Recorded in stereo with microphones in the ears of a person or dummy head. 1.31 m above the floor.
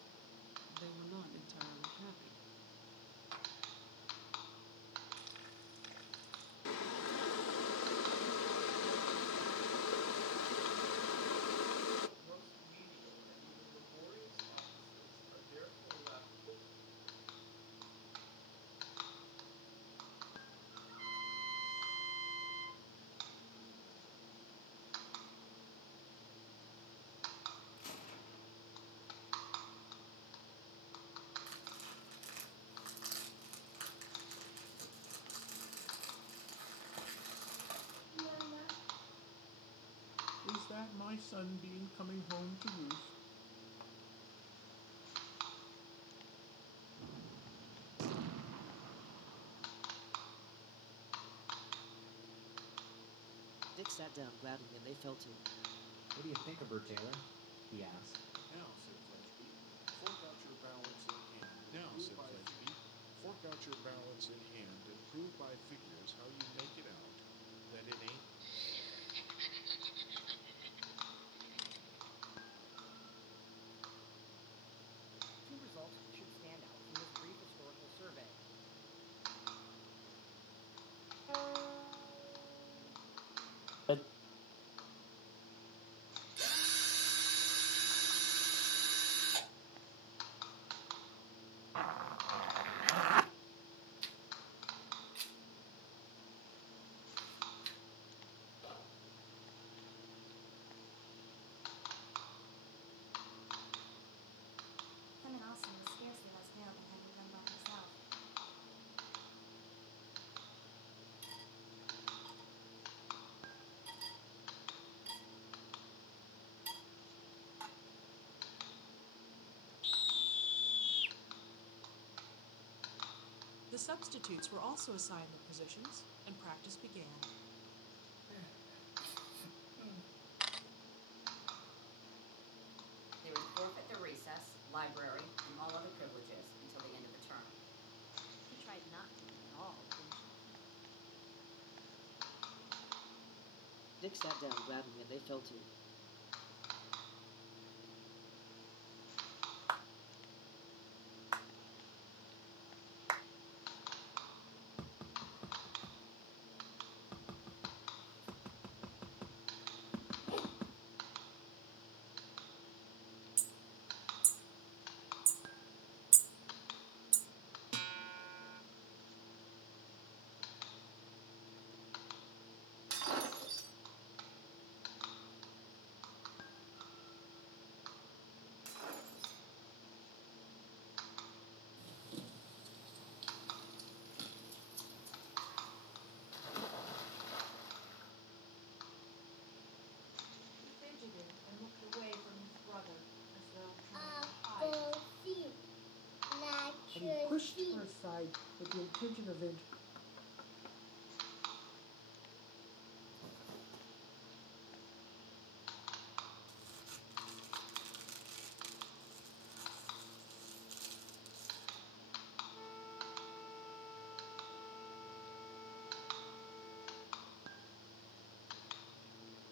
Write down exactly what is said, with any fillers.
they were not entirely happy. Is that my sunbeam coming home to roost? Dick sat down gladly and they fell to. What do you think of her, Taylor? He asked. Now, said Fletchby, fork out your balance in hand. Now, said Fletchby, fork out your balance in hand and prove by figures how you make it out that it ain't. Results should stand out from this brief historical survey. But the substitutes were also assigned their positions, and practice began. They would forfeit their recess, library, and all other privileges until the end of the term. He tried not to at all, didn't you? Dick sat down gladly and they fell to. And looked away from his brother as though trying to hide. And he pushed her aside with the intention of it.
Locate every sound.
0.7 s a woman speaking: 65° right (ahead or behind), 1.4 m
3.3 s a clap: 70° right (ahead or behind), 4 m
5.2 s frying: 20° right (ahead or behind), 8.5 m
6.7 s boiling: 65° left (ahead or behind), 0.9 m
12.2 s a woman speaking: 60° right (ahead or behind), 5.5 m
16.5 s a cowbell: 10° right (ahead or behind), 0.9 m
20.9 s a trumpet: 75° right (ahead or behind), 3.5 m
27.8 s a gunshot: 40° left (ahead or behind), 1.3 m
31.5 s tearing paper: 25° right (ahead or behind), 5 m
38.1 s a child speaking: 30° right (ahead or behind), 4 m
40.4 s a man speaking: 35° left (ahead or behind), 1.1 m
43.8 s a thud: 45° left (ahead or behind), 1.1 m
47.0 s a gunshot: 60° right (ahead or behind), 0.5 m
53.8 s a man speaking: 20° right (ahead or behind), 0.5 m
56.2 s a man speaking: 25° right (ahead or behind), 1.8 m
58.5 s a man speaking: 25° right (ahead or behind), 2.5 m
61.7 s a man speaking: 40° right (ahead or behind), 1.1 m
68.4 s laughter: 35° right (ahead or behind), 1.9 m
71.6 s a camera shutter: 35° left (ahead or behind), 0.8 m
75.5 s a man speaking: 15° right (ahead or behind), 1.4 m
81.3 s a guitar: centre (ahead or behind), 7 m
83.9 s hammering: 30° left (ahead or behind), 0.7 m
86.4 s a drill: 80° right, 3 m
91.8 s a zipper: 75° right (ahead or behind), 0.7 m
94.0 s a camera shutter: 40° right (ahead or behind), 4.5 m
98.6 s knocking: 25° left (ahead or behind), 1.7 m
105.2 s a woman speaking: 55° right (ahead or behind), 2 m
111.2 s cutlery clinking: 15° right (ahead or behind), 1.8 m
117.6 s dishes clattering: 5° right (ahead or behind), 1.3 m
119.8 s a scream: 35° left (ahead or behind), 0.9 m
123.7 s a woman speaking: 60° right (ahead or behind), 0.9 m
128.3 s crying: 50° right (ahead or behind), 1.9 m
130.4 s a camera shutter: 10° right (ahead or behind), 1.2 m
133.2 s a woman speaking: 40° right (ahead or behind), 5.5 m
138.5 s a woman speaking: 15° left (ahead or behind), 2 m
144.0 s a man speaking: 20° left (ahead or behind), 1.2 m
149.7 s a clap: 10° right (ahead or behind), 0.9 m
154.8 s tapping: centre (ahead or behind), 1.5 m
160.2 s a whoosh: 35° left (ahead or behind), 1.4 m
163.4 s hammering: 55° right (ahead or behind), 0.8 m
167.7 s a guitar: 80° right, 2 m
172.9 s breaking glass: 75° right (ahead or behind), 4.5 m
178.7 s breaking glass: 35° right (ahead or behind), 4.5 m
181.8 s running footsteps: 45° right (ahead or behind), 2 m; by 187.3 s 5° right (ahead or behind), 5.5 m
186.3 s a splash: 15° left (ahead or behind), 2 m
190.6 s a woman speaking: 10° right (ahead or behind), 5 m
193.9 s singing: centre (ahead or behind), 3 m
196.9 s a woman speaking: 15° left (ahead or behind), 1.9 m
199.7 s knocking: 30° left (ahead or behind), 0.9 m
203.2 s crumpling: 80° right, 1.1 m
206.5 s a crack: 60° right (ahead or behind), 3.5 m
212.5 s a flute: centre (ahead or behind), 0.8 m